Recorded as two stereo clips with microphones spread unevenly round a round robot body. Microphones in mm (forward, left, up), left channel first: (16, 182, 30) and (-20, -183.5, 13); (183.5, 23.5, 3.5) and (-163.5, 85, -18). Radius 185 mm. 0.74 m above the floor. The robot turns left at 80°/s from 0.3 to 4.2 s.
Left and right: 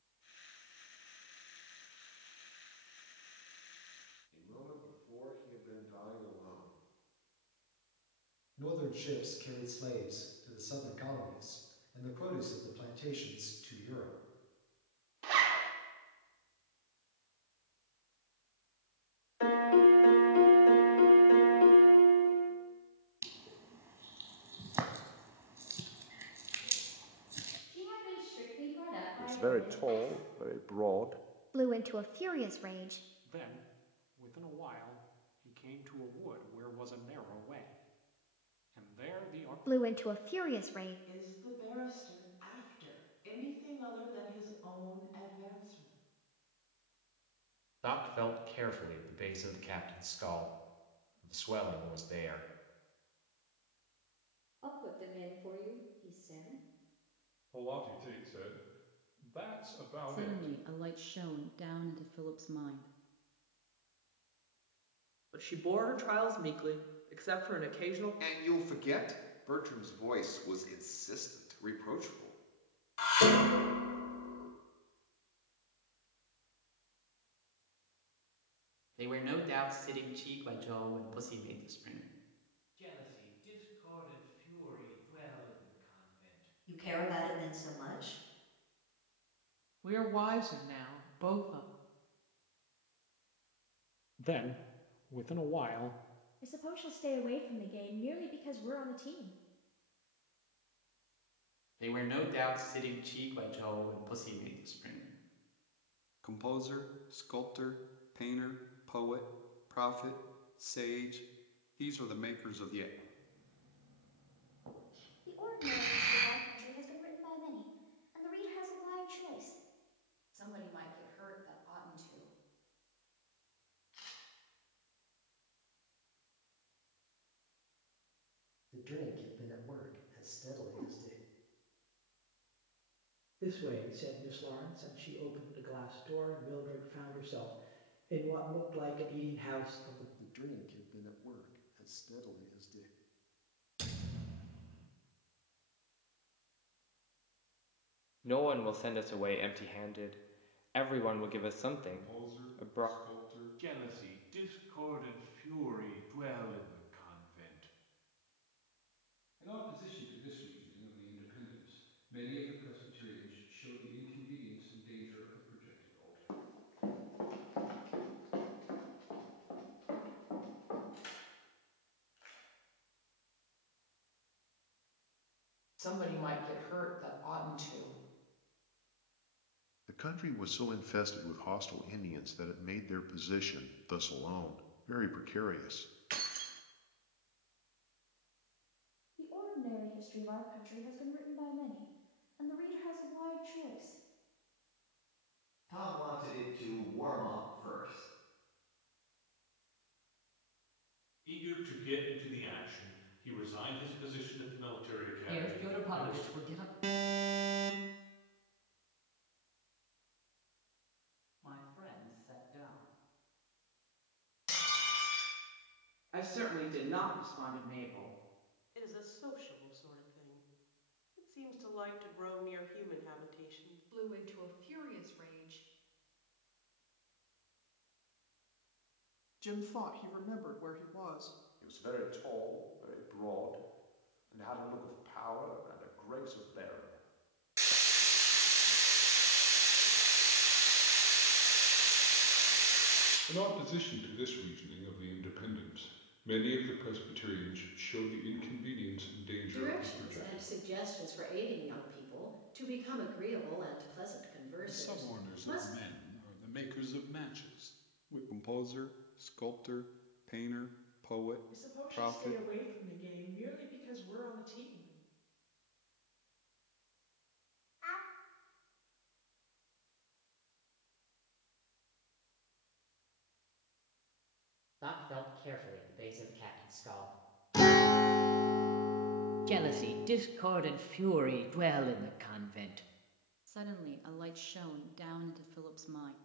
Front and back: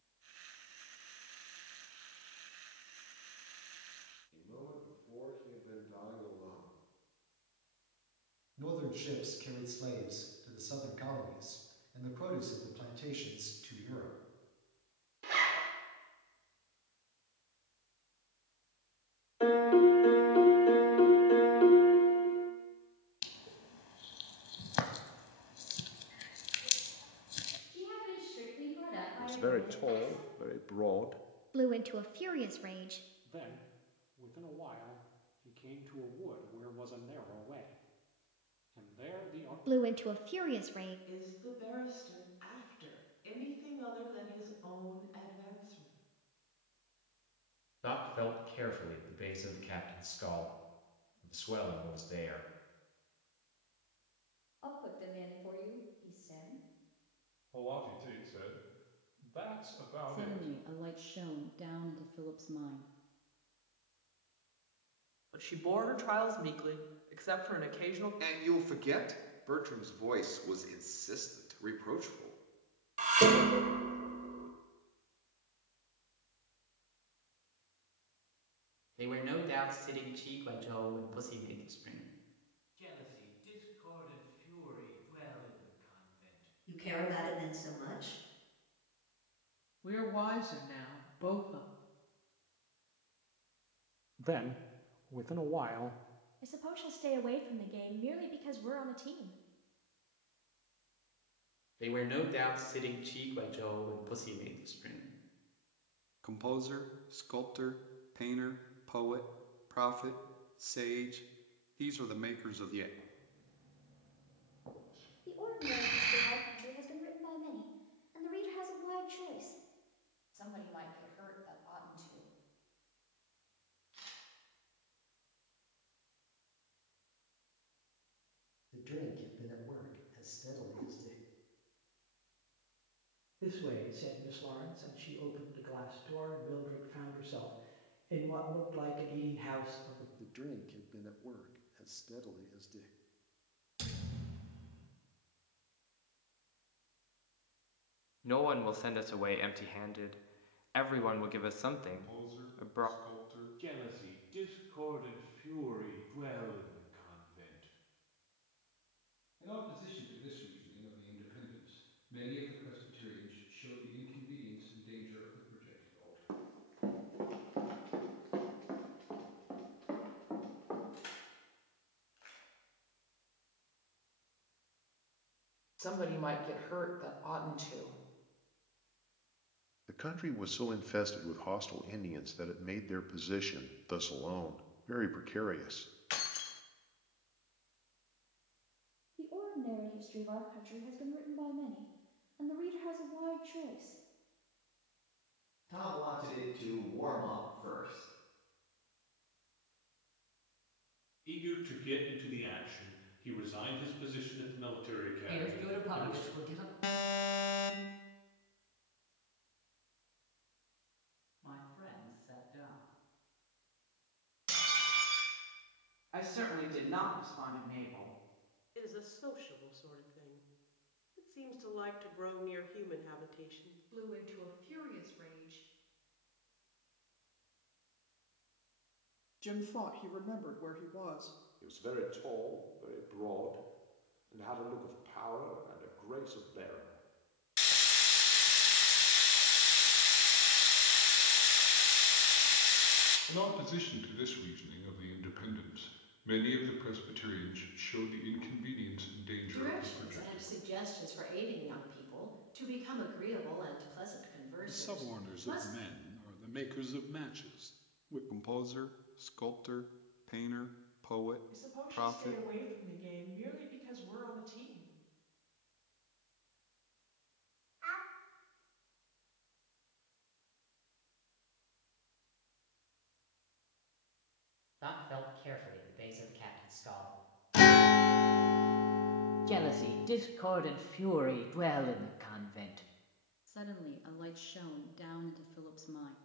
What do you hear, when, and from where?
4.3 s a man speaking: 60° left, 7 m
8.6 s a man speaking: 130° left, 4 m
15.2 s a zipper: 125° right, 1.4 m
19.4 s a piano: 65° left, 1.9 m
23.2 s crushing: 10° right, 0.9 m
27.7 s a woman speaking: 50° left, 3.5 m
29.2 s a man speaking: 30° right, 0.5 m
31.5 s a woman speaking: 165° right, 0.8 m
33.2 s a man speaking: 120° right, 1.5 m
39.7 s a woman speaking: 165° left, 0.7 m
41.1 s a woman speaking: 40° left, 8 m
47.8 s a man speaking: 70° right, 2 m
54.6 s a woman speaking: 25° right, 2 m
57.5 s a man speaking: straight behind, 2.5 m
60.1 s a woman speaking: 130° right, 0.7 m
65.3 s a woman speaking: 155° right, 1.5 m
68.2 s a man speaking: 125° left, 1.6 m
73.0 s dishes clattering: 100° left, 1.8 m
79.0 s a man speaking: 140° right, 2.5 m
82.8 s a man speaking: 25° left, 7.5 m
86.7 s a woman speaking: 50° left, 6 m
89.8 s a woman speaking: 70° right, 0.9 m
94.2 s a man speaking: 120° left, 0.6 m
96.4 s a woman speaking: 155° left, 1.0 m
101.8 s a man speaking: 50° left, 2.5 m
106.2 s a man speaking: 130° left, 1.1 m
113.0 s writing: 140° right, 3.5 m
115.3 s a woman speaking: 60° left, 3.5 m
120.3 s a woman speaking: 35° right, 3.5 m
123.9 s a camera shutter: 95° left, 4.5 m
128.7 s a man speaking: straight ahead, 4.5 m
130.7 s a cat meowing: 165° left, 4.5 m
133.4 s a man speaking: 155° right, 2.5 m
140.2 s a man speaking: 85° left, 1.4 m
143.8 s a thud: 155° right, 5.5 m
148.2 s a man speaking: 15° left, 0.8 m
151.9 s a man speaking: 20° left, 4.5 m
153.6 s a man speaking: 120° right, 1.7 m
159.4 s a man speaking: 65° left, 6 m
166.3 s running footsteps: 125° left, 3 m; by 170.8 s 75° left, 8 m
170.9 s crushing: 35° left, 4.5 m
175.8 s a woman speaking: 75° left, 3.5 m
179.9 s a man speaking: 80° left, 0.8 m
186.1 s keys jangling: 30° right, 0.7 m
189.2 s a woman speaking: 100° left, 1.7 m
195.7 s a man speaking: 55° left, 7 m
201.3 s a man speaking: 55° left, 8 m
205.3 s a man speaking: 175° right, 6 m
206.8 s an alarm: 25° right, 0.9 m
211.4 s a man speaking: 40° left, 5.5 m
214.5 s dishes clattering: 115° left, 4 m
216.1 s a woman speaking: 150° right, 2.5 m
218.8 s a woman speaking: 45° left, 1.9 m
223.9 s a woman speaking: 130° right, 2.5 m
229.4 s a woman speaking: 60° left, 1.5 m
231.6 s a man speaking: 100° left, 2.0 m
237.6 s frying: 10° right, 1.7 m
243.3 s a man speaking: 10° left, 2 m
249.5 s a woman speaking: 160° right, 2.5 m
254.7 s a man speaking: 85° left, 1.3 m
258.3 s a man speaking: 25° left, 0.6 m
261.5 s a woman speaking: 145° left, 4 m
267.8 s a child speaking: 125° left, 2.0 m
274.8 s a man speaking: 175° right, 1.9 m
277.5 s a guitar: 5° left, 0.9 m
279.5 s a man speaking: 85° right, 0.9 m
283.5 s a woman speaking: 65° right, 1.0 m